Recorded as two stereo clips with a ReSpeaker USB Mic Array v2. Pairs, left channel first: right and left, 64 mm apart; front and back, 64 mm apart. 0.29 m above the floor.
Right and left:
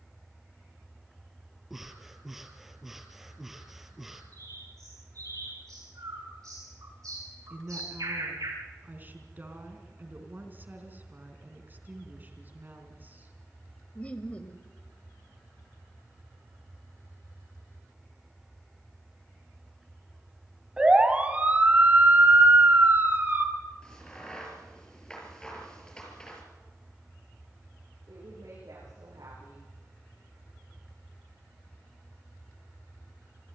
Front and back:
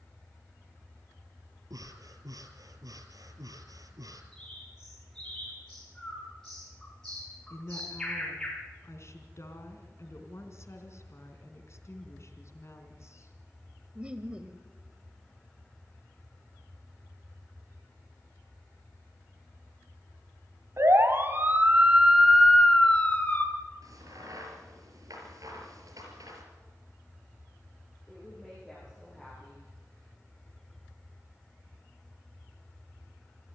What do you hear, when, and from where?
1.7 s breathing: 175° left, 1.9 m
4.3 s a bird: 80° left, 7.5 m
7.5 s a woman speaking: 35° left, 3.5 m
13.9 s laughter: 130° right, 1.0 m
20.8 s a siren: 160° left, 3 m; by 23.4 s 50° left, 3 m
23.8 s a crack: 165° right, 5 m
28.1 s a woman speaking: 90° left, 9.5 m